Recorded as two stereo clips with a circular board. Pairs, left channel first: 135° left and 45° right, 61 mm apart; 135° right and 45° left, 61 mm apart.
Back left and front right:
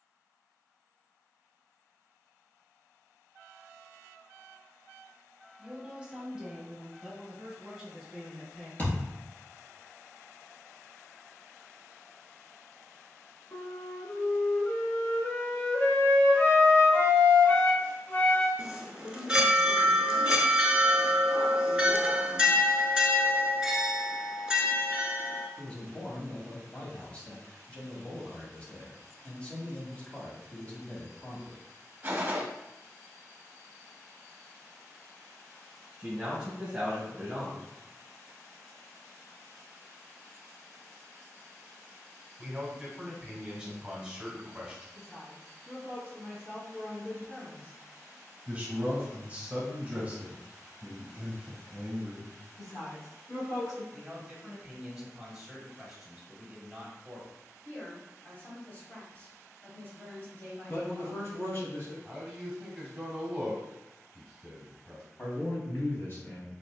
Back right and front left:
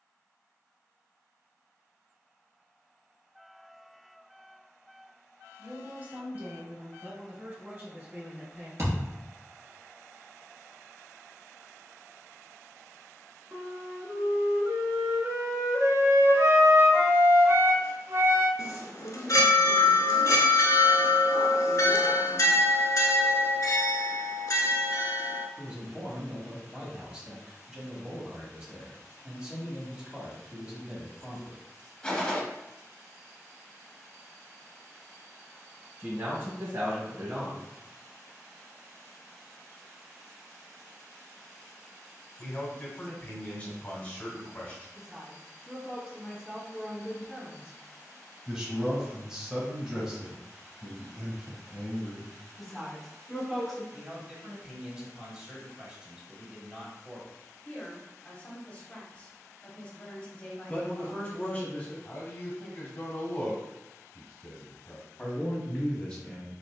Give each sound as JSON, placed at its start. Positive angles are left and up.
{"t": 5.6, "sound": "a woman speaking", "azimuth_deg": 15, "distance_m": 1.2}
{"t": 7.0, "sound": "a man speaking", "azimuth_deg": 35, "distance_m": 1.7}
{"t": 8.8, "sound": "a thud", "azimuth_deg": 75, "distance_m": 1.8}
{"t": 13.5, "sound": "a flute", "azimuth_deg": 75, "distance_m": 0.9}
{"t": 18.6, "sound": "a chime", "azimuth_deg": -120, "distance_m": 0.7}
{"t": 25.6, "sound": "a man speaking", "azimuth_deg": 90, "distance_m": 1.1}
{"t": 32.0, "sound": "a gunshot", "azimuth_deg": -70, "distance_m": 0.8}
{"t": 36.0, "sound": "a man speaking", "azimuth_deg": 20, "distance_m": 1.4}
{"t": 42.4, "sound": "a man speaking", "azimuth_deg": -105, "distance_m": 1.3}
{"t": 45.0, "sound": "a woman speaking", "azimuth_deg": 100, "distance_m": 1.9}
{"t": 48.5, "sound": "a man speaking", "azimuth_deg": -15, "distance_m": 1.0}
{"t": 52.6, "sound": "a woman speaking", "azimuth_deg": 135, "distance_m": 1.7}
{"t": 53.9, "sound": "a man speaking", "azimuth_deg": 20, "distance_m": 1.5}
{"t": 57.6, "sound": "a woman speaking", "azimuth_deg": 175, "distance_m": 1.4}
{"t": 60.7, "sound": "a man speaking", "azimuth_deg": 160, "distance_m": 1.8}
{"t": 62.0, "sound": "a man speaking", "azimuth_deg": -125, "distance_m": 1.1}
{"t": 65.2, "sound": "a man speaking", "azimuth_deg": 150, "distance_m": 2.0}